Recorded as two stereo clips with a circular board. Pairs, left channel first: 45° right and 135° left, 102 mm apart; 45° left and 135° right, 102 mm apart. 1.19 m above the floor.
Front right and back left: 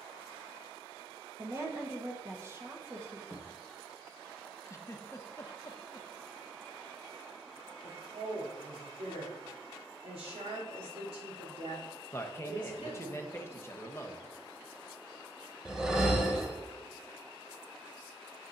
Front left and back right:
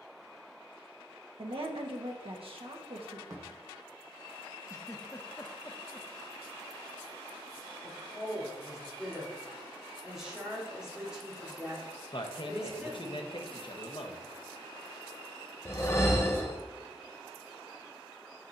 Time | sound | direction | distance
1.4 | a woman speaking | 160° right | 1.2 m
3.3 | a thud | 170° left | 1.4 m
4.7 | a giggle | straight ahead | 0.7 m
7.8 | a woman speaking | 140° left | 3 m
12.1 | a man speaking | 20° left | 0.9 m
15.7 | a whoosh | 60° left | 1.0 m